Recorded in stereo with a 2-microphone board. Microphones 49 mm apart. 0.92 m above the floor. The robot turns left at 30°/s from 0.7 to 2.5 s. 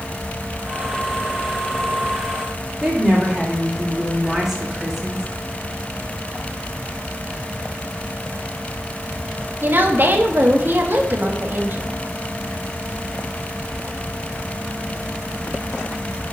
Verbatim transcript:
They've never had anything really nice for Christmas. You know, Daniel Boone, he had lived among the angels.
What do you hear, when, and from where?
2.8 s a woman speaking: 10° right (ahead or behind), 2 m
9.6 s a woman speaking: 45° right (ahead or behind), 1.1 m